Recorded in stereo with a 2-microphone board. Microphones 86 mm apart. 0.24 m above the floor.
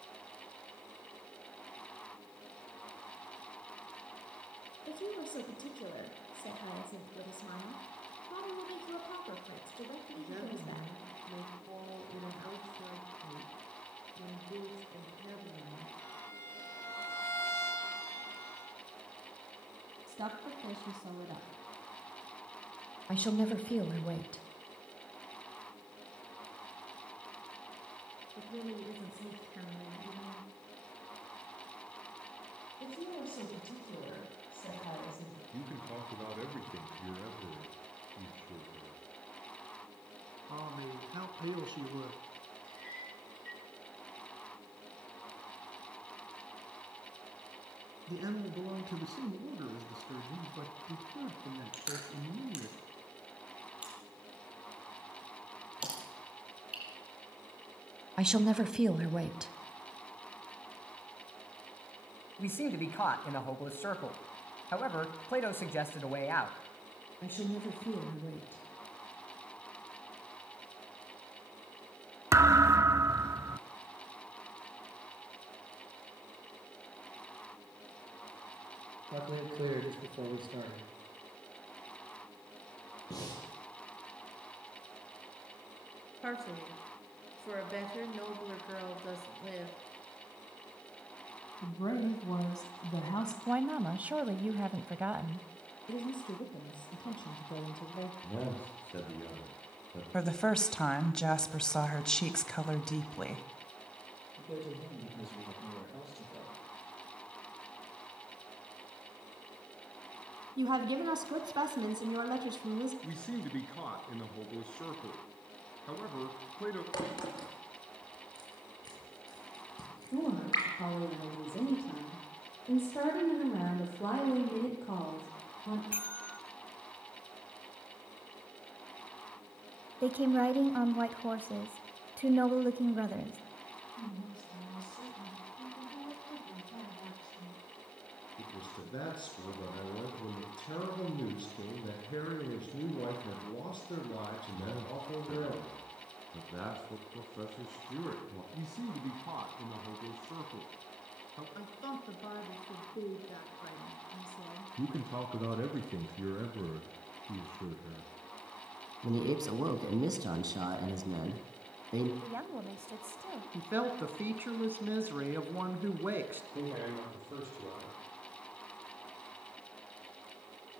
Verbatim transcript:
If you are so particular, said Hyacinth with a smile, Father will make you a proper place directly he goes back. May fall in an outside pit, when boots and heaven. Stop before she sew it up. I shall never feel my weight. It really isn't safe, Caroline, you know. If you are so particular, said Hyacinth. You can talk about everything to your emperor, you should have. Ah, me, how pale she was. The animal belonged to the same order as the sturgeon, but differed from that fish in numerous. I shall never feel her weight. We seem to be caught in a hopeless circle. However, Plato suggested a way out. I shall never feel her weight. Luckily it cleared just before we started. Partially. For a better, nobler girl doesn't live. The brave was the house. Why, Mama, surely you haven't forgotten. It is Mister Wickham's intention to go into work. Yes, said the other. But for the first time, Jasper saw her cheeks color deeply. You go to him because we have nowhere else to go. You have given us good specimens in your letters from Lisbon. We seem to be caught in a hopeless circle. However, Plato... Or, calling ladies anytime, and starting in a round of flyaway minute calls on... They came riding on white horses, two noble-looking brothers. It was to that school that I went when the terrible news came that Harry and his new wife had lost their lives in that awful railway. But that's what Professor Stewart taught. We seem to be caught in a hopeless circle. How I thought the Bible forbade that fighting, he said. You can talk about everything to your emperor, he assured her. When the apes awoke and missed John Shaw and his men, they... The young woman stood still. He felt the featureless misery of one who wakes. I think I am not the first one.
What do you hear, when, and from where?
4.9 s a woman speaking: 65° left (ahead or behind), 3.5 m
10.2 s a woman speaking: 40° right (ahead or behind), 4 m
16.0 s a violin: 30° left (ahead or behind), 1.7 m
20.1 s a woman speaking: 50° right (ahead or behind), 1.9 m
23.1 s a woman speaking: 15° left (ahead or behind), 1.4 m
28.4 s a woman speaking: 5° right (ahead or behind), 3.5 m
32.8 s a woman speaking: 80° left, 9 m
35.5 s a man speaking: 20° right (ahead or behind), 3.5 m
40.5 s a man speaking: 65° right (ahead or behind), 2 m
42.6 s a clink: 15° left (ahead or behind), 9.5 m
48.1 s a man speaking: 45° right (ahead or behind), 2.5 m
51.7 s crushing: 10° right (ahead or behind), 5.5 m
58.2 s a woman speaking: 5° right (ahead or behind), 1.3 m
62.4 s a man speaking: 25° left (ahead or behind), 1.5 m
67.2 s a woman speaking: 25° left (ahead or behind), 4.5 m
72.3 s a thud: 35° right (ahead or behind), 0.6 m
79.1 s a man speaking: 60° right (ahead or behind), 5.5 m
83.1 s breathing: 45° left (ahead or behind), 7.5 m
86.2 s a woman speaking: centre (ahead or behind), 3.5 m
91.6 s a woman speaking: 50° left (ahead or behind), 2 m
93.5 s a woman speaking: 15° right (ahead or behind), 1.0 m
95.9 s a woman speaking: 65° left (ahead or behind), 4.5 m
98.2 s a man speaking: 20° left (ahead or behind), 5 m
100.1 s a woman speaking: 10° left (ahead or behind), 1.3 m
104.4 s a man speaking: 5° right (ahead or behind), 8.5 m
110.6 s a woman speaking: 55° right (ahead or behind), 2.5 m
113.0 s a man speaking: 10° left (ahead or behind), 2.5 m
116.9 s a crack: 55° left (ahead or behind), 5 m
120.1 s a woman speaking: 30° left (ahead or behind), 8.5 m
125.9 s a bell: 20° right (ahead or behind), 0.8 m
130.0 s a woman speaking: 20° right (ahead or behind), 1.2 m
134.0 s a woman speaking: 60° left (ahead or behind), 8.5 m
138.4 s a man speaking: 65° left (ahead or behind), 4 m
144.5 s a man speaking: centre (ahead or behind), 3 m
148.5 s a man speaking: 45° right (ahead or behind), 1.9 m
151.6 s a woman speaking: 55° left (ahead or behind), 3 m
154.8 s a man speaking: 35° right (ahead or behind), 2.5 m
159.0 s a man speaking: 50° right (ahead or behind), 2 m
162.2 s a woman speaking: 25° right (ahead or behind), 1.7 m
163.5 s a woman speaking: 25° right (ahead or behind), 2.5 m
166.5 s a man speaking: 30° right (ahead or behind), 8 m